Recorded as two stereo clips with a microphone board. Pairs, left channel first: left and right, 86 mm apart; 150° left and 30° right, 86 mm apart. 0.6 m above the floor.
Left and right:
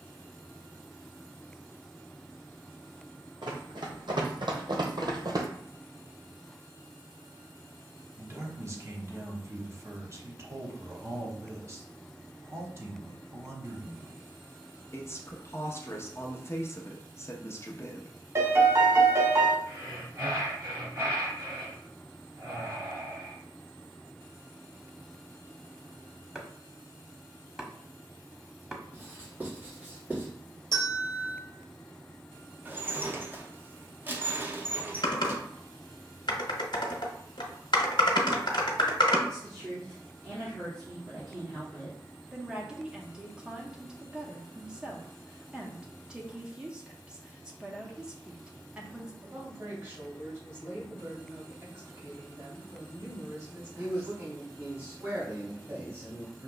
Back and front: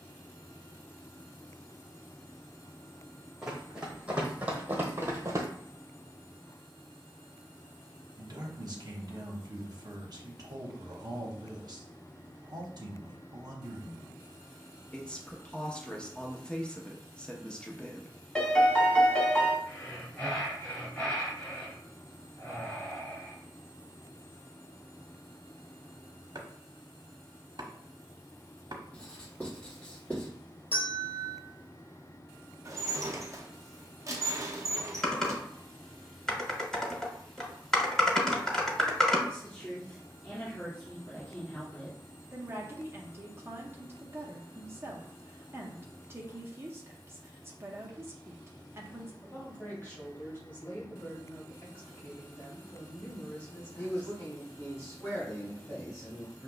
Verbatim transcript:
Darkness came down through the firs. He told her all this, haltingly, blunderingly. It's preposterous on the face of it, said Mister Bibb. Raggedy Andy climbed into the gutter himself, and, taking a few steps, spread out his feet, and when upon Craig's shoulders was laid the burden of extricating them from numerous mishaps. He was looking me squarely in the face, and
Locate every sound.
3.4 s running footsteps: 115° right, 1.8 m; by 5.5 s 70° right, 0.9 m
8.2 s a man speaking: 45° right, 0.9 m
14.9 s a woman speaking: 80° left, 0.7 m
18.4 s a piano: 135° right, 0.6 m
19.7 s breathing: 135° right, 2.5 m
26.4 s chopping: 5° right, 0.9 m
28.9 s writing: 145° right, 1.5 m
30.7 s a bell: 145° right, 2.5 m
32.6 s dishes clattering: 40° right, 0.6 m
35.0 s typing on a keyboard: 65° left, 0.9 m
39.3 s a woman speaking: 135° right, 1.7 m
42.3 s a woman speaking: 20° right, 0.7 m
49.2 s a woman speaking: 145° right, 2 m
53.8 s a man speaking: 150° right, 1.9 m